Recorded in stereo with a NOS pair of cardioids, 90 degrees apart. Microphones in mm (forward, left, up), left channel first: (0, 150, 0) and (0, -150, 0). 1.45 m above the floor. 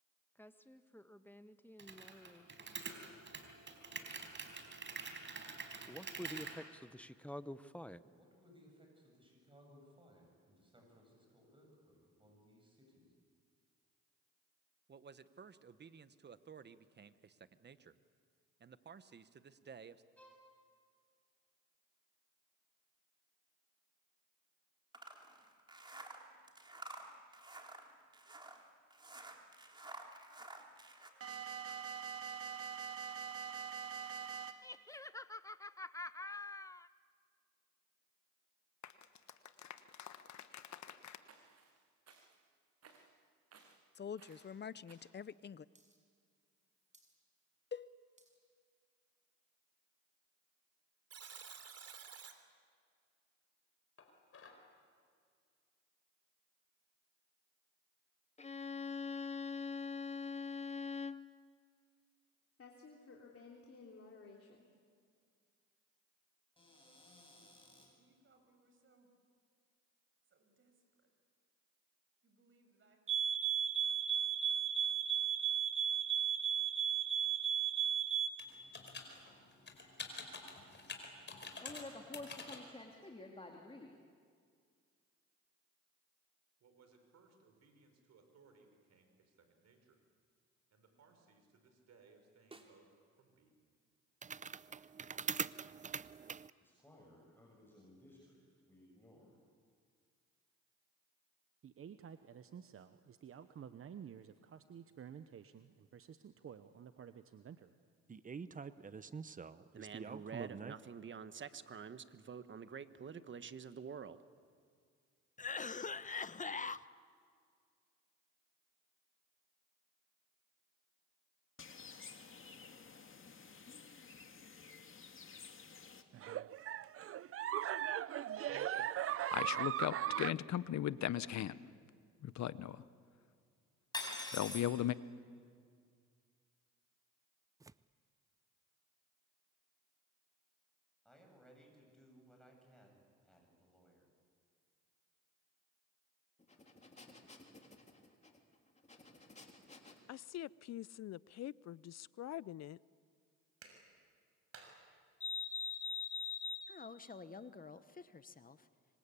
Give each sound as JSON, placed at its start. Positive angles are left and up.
{"t": 0.3, "sound": "a woman speaking", "azimuth_deg": 5, "distance_m": 1.5}
{"t": 1.8, "sound": "typing on a keyboard", "azimuth_deg": -40, "distance_m": 4.0}
{"t": 5.9, "sound": "a man speaking", "azimuth_deg": 5, "distance_m": 1.0}
{"t": 8.1, "sound": "a man speaking", "azimuth_deg": -15, "distance_m": 9.0}
{"t": 14.9, "sound": "a man speaking", "azimuth_deg": -35, "distance_m": 1.2}
{"t": 20.2, "sound": "a violin", "azimuth_deg": 5, "distance_m": 7.0}
{"t": 24.9, "sound": "a zipper", "azimuth_deg": -15, "distance_m": 3.5}
{"t": 31.2, "sound": "an alarm", "azimuth_deg": -50, "distance_m": 2.0}
{"t": 34.6, "sound": "laughter", "azimuth_deg": 10, "distance_m": 0.6}
{"t": 38.8, "sound": "a clap", "azimuth_deg": 65, "distance_m": 1.4}
{"t": 41.3, "sound": "footsteps", "azimuth_deg": -55, "distance_m": 5.5}
{"t": 44.0, "sound": "a woman speaking", "azimuth_deg": 35, "distance_m": 0.7}
{"t": 45.8, "sound": "a dropped coin", "azimuth_deg": -25, "distance_m": 6.5}
{"t": 47.7, "sound": "a cowbell", "azimuth_deg": 35, "distance_m": 0.9}
{"t": 51.1, "sound": "a buzzer", "azimuth_deg": -55, "distance_m": 3.0}
{"t": 54.0, "sound": "dishes clattering", "azimuth_deg": 45, "distance_m": 4.5}
{"t": 58.4, "sound": "a violin", "azimuth_deg": 25, "distance_m": 0.8}
{"t": 62.6, "sound": "a woman speaking", "azimuth_deg": 45, "distance_m": 3.5}
{"t": 66.6, "sound": "a cupboard door", "azimuth_deg": 15, "distance_m": 10.0}
{"t": 68.0, "sound": "a woman speaking", "azimuth_deg": -40, "distance_m": 6.5}
{"t": 73.1, "sound": "a fire alarm", "azimuth_deg": -45, "distance_m": 2.5}
{"t": 78.4, "sound": "typing on a keyboard", "azimuth_deg": 35, "distance_m": 5.0}
{"t": 81.6, "sound": "a woman speaking", "azimuth_deg": 20, "distance_m": 3.0}
{"t": 86.6, "sound": "a man speaking", "azimuth_deg": -60, "distance_m": 5.5}
{"t": 92.5, "sound": "a snare drum", "azimuth_deg": -20, "distance_m": 3.5}
{"t": 94.2, "sound": "typing on a keyboard", "azimuth_deg": -25, "distance_m": 0.6}
{"t": 96.6, "sound": "a man speaking", "azimuth_deg": 5, "distance_m": 6.5}
{"t": 101.6, "sound": "a man speaking", "azimuth_deg": -45, "distance_m": 1.0}
{"t": 108.1, "sound": "a man speaking", "azimuth_deg": -25, "distance_m": 0.9}
{"t": 109.7, "sound": "a man speaking", "azimuth_deg": -40, "distance_m": 1.4}
{"t": 115.4, "sound": "a cough", "azimuth_deg": 25, "distance_m": 0.9}
{"t": 121.6, "sound": "a bird", "azimuth_deg": 45, "distance_m": 2.0}
{"t": 126.1, "sound": "a giggle", "azimuth_deg": -50, "distance_m": 0.5}
{"t": 129.3, "sound": "a man speaking", "azimuth_deg": 65, "distance_m": 0.9}
{"t": 133.9, "sound": "cutlery clinking", "azimuth_deg": 15, "distance_m": 6.5}
{"t": 137.6, "sound": "tearing paper", "azimuth_deg": -10, "distance_m": 0.5}
{"t": 141.1, "sound": "a man speaking", "azimuth_deg": 0, "distance_m": 9.5}
{"t": 146.4, "sound": "breathing", "azimuth_deg": 25, "distance_m": 3.5}
{"t": 150.1, "sound": "a woman speaking", "azimuth_deg": 60, "distance_m": 0.5}
{"t": 153.6, "sound": "a clap", "azimuth_deg": -50, "distance_m": 6.5}
{"t": 155.2, "sound": "a fire alarm", "azimuth_deg": 45, "distance_m": 2.5}
{"t": 156.7, "sound": "a woman speaking", "azimuth_deg": 30, "distance_m": 1.1}